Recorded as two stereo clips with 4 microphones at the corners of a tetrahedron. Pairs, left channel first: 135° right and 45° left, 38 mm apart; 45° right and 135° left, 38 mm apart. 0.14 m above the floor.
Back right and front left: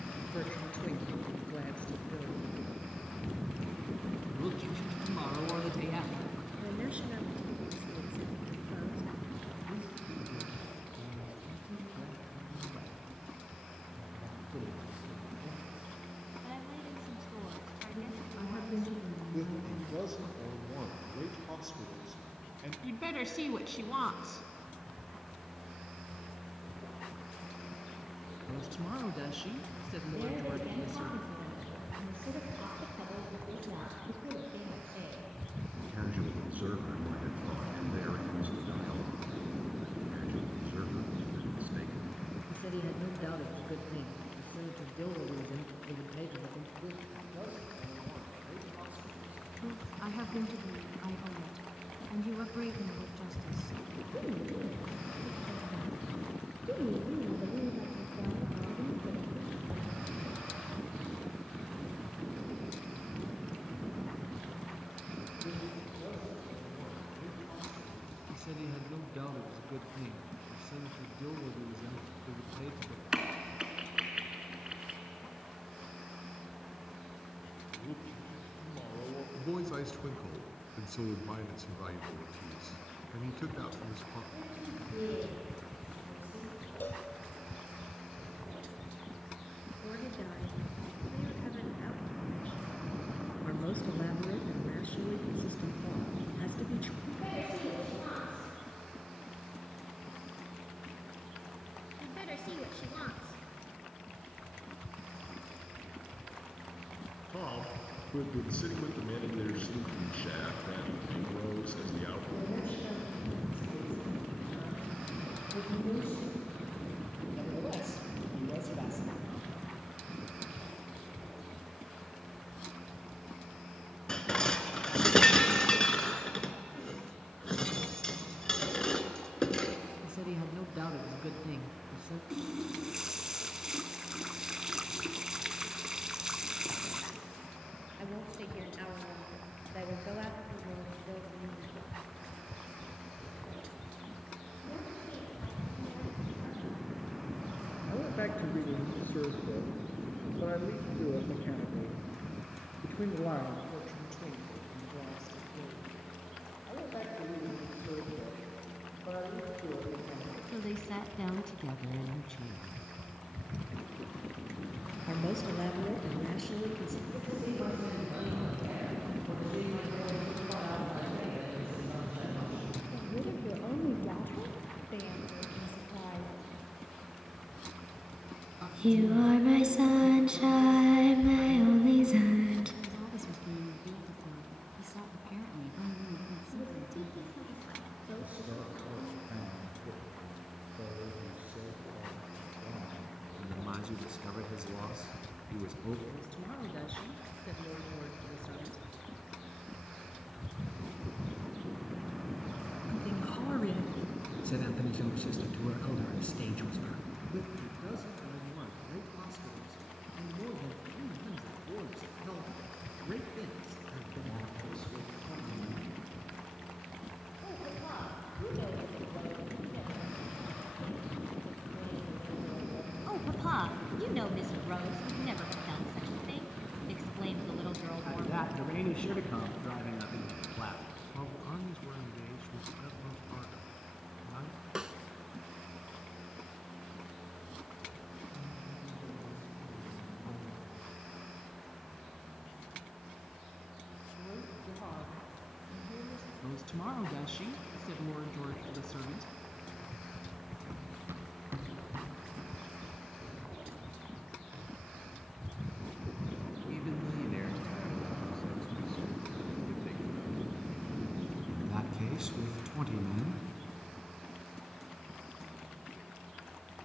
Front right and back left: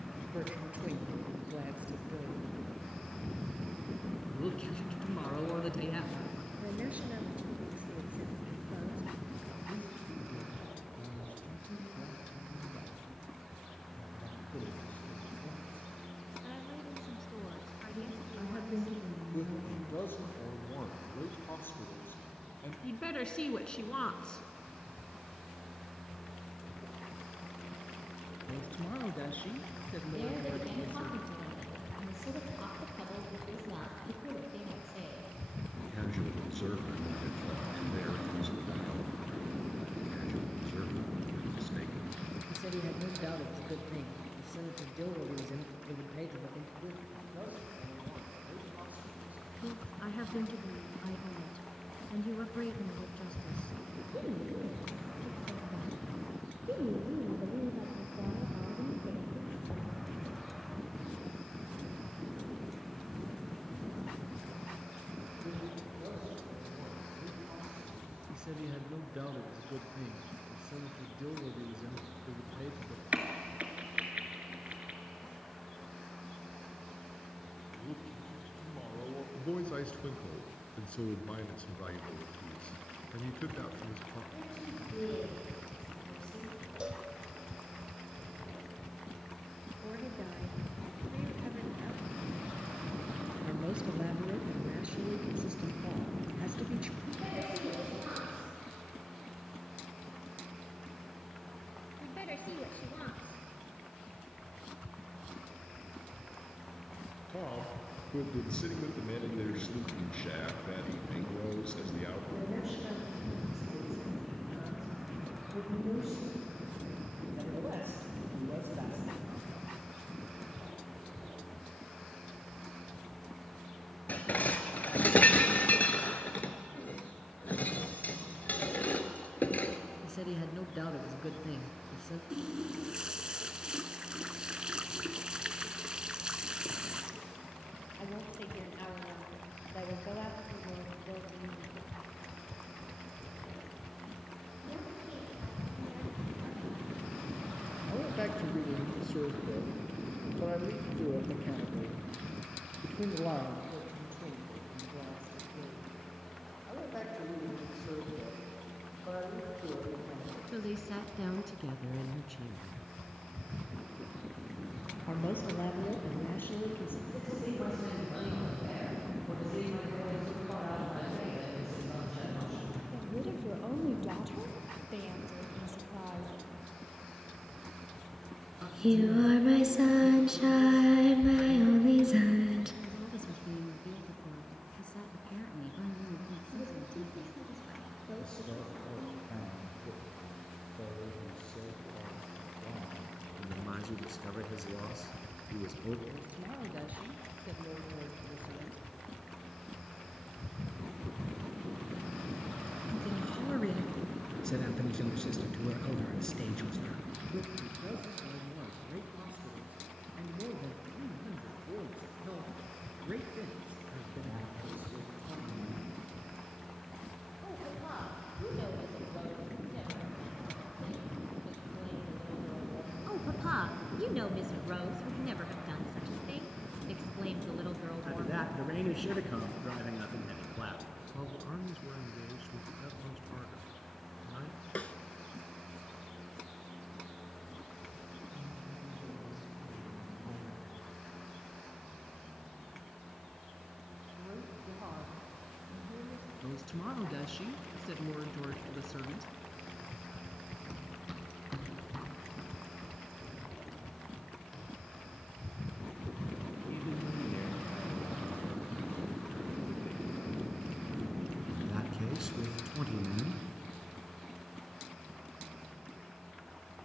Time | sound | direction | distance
0.3 | a woman speaking | straight behind | 2 m
4.3 | a man speaking | 35° right | 1.6 m
6.6 | a woman speaking | 95° left | 1.8 m
9.7 | a man speaking | straight ahead | 3.5 m
16.4 | a woman speaking | 15° left | 1.1 m
17.9 | a woman speaking | 130° right | 1.8 m
19.3 | a man speaking | 30° right | 3 m
22.8 | a woman speaking | 50° right | 1.3 m
28.5 | a woman speaking | 30° right | 1.4 m
30.1 | a woman speaking | 55° left | 3.5 m
35.8 | a man speaking | 35° left | 2.0 m
42.5 | a man speaking | 140° right | 2 m
46.8 | a man speaking | 90° left | 4.5 m
49.6 | a woman speaking | 20° right | 1.2 m
54.1 | a woman speaking | 105° left | 2 m
59.7 | knocking | 20° left | 5 m
65.4 | a man speaking | 150° left | 5.5 m
68.3 | a man speaking | 90° left | 1.4 m
73.1 | a crack | 105° left | 2.0 m
77.7 | a man speaking | 115° right | 3.5 m
79.3 | a man speaking | 60° right | 1.2 m
84.3 | a woman speaking | 20° left | 7 m
86.8 | a cowbell | 160° right | 2 m
89.8 | a woman speaking | straight behind | 2.5 m
93.5 | a man speaking | 170° right | 1.9 m
97.0 | a woman speaking | 175° right | 8.5 m
102.0 | a woman speaking | 75° right | 2.5 m
107.3 | a man speaking | 95° right | 2 m
112.3 | a woman speaking | 145° right | 9 m
117.3 | a man speaking | 140° left | 4.5 m
124.1 | dishes clattering | 70° right | 1.4 m
130.0 | a man speaking | 20° left | 1.4 m
132.3 | a running tap | 100° left | 0.9 m
138.0 | a woman speaking | 15° right | 2.5 m
144.6 | a woman speaking | 175° right | 8 m
147.9 | a man speaking | 125° right | 2 m
153.7 | a woman speaking | 155° left | 3.5 m
156.7 | a man speaking | 130° right | 5.5 m
160.5 | a woman speaking | 125° right | 1.0 m
165.1 | a man speaking | 50° right | 2.5 m
167.1 | a man speaking | 35° left | 8 m
172.9 | a woman speaking | 140° right | 3 m
178.6 | singing | 80° left | 1.3 m
182.8 | a woman speaking | 35° right | 1.6 m
186.5 | a woman speaking | 130° right | 2.5 m
188.2 | a man speaking | 15° left | 2.5 m
193.4 | a man speaking | 60° left | 1.5 m
196.1 | a woman speaking | 170° left | 2.5 m
202.9 | a man speaking | 105° right | 1.8 m
207.3 | a man speaking | 125° left | 1.8 m
214.1 | a man speaking | 160° left | 7 m
217.4 | a woman speaking | 115° right | 4.5 m
223.1 | a woman speaking | 125° left | 1.1 m
228.1 | a man speaking | 140° right | 1.2 m
231.1 | a man speaking | 130° right | 1.3 m
234.8 | a snare drum | 15° right | 0.7 m
238.3 | a man speaking | 140° right | 5.5 m
244.2 | a woman speaking | 160° left | 4 m
246.4 | a woman speaking | 120° right | 1.1 m
250.7 | running footsteps | 55° left | 2.5 m
256.7 | a man speaking | 60° right | 2.5 m
261.5 | a man speaking | 90° left | 1.8 m